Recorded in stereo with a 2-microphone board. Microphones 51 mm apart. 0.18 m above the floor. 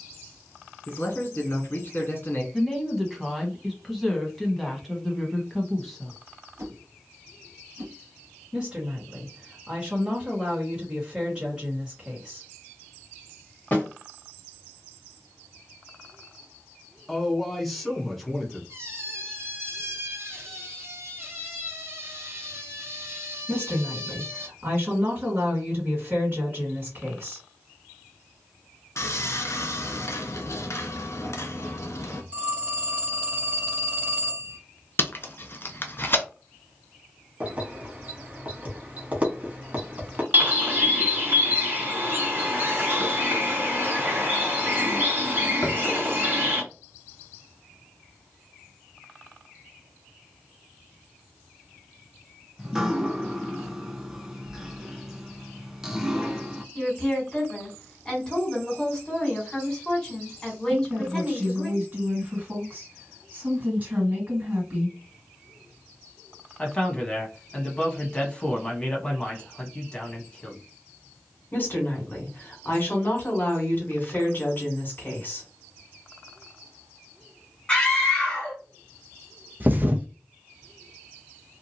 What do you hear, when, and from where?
0.9 s a man speaking: 45° left (ahead or behind), 1.6 m
2.5 s a woman speaking: centre (ahead or behind), 1.0 m
6.6 s a whoosh: 60° right (ahead or behind), 2 m
8.5 s a woman speaking: 20° right (ahead or behind), 1.6 m
13.7 s a snare drum: 30° left (ahead or behind), 1.5 m
17.1 s a man speaking: centre (ahead or behind), 1.2 m
18.7 s a squeak: 55° right (ahead or behind), 1.0 m
23.5 s a woman speaking: 35° right (ahead or behind), 1.7 m
29.0 s sawing: 65° left (ahead or behind), 0.7 m
32.3 s a phone ringing: 30° right (ahead or behind), 1.1 m
35.0 s tape being pulled: 45° left (ahead or behind), 0.7 m
37.4 s keys jangling: 30° right (ahead or behind), 1.2 m
40.3 s a bird: 35° right (ahead or behind), 1.6 m
45.6 s tapping: 65° left (ahead or behind), 0.8 m
52.6 s dripping: 10° right (ahead or behind), 0.6 m
56.8 s a woman speaking: 10° left (ahead or behind), 1.9 m
60.7 s a woman speaking: 35° right (ahead or behind), 1.9 m
66.6 s a man speaking: 20° left (ahead or behind), 1.0 m
71.5 s a woman speaking: 40° left (ahead or behind), 1.7 m
77.7 s a scream: 15° left (ahead or behind), 1.6 m
79.6 s a thud: 35° right (ahead or behind), 0.7 m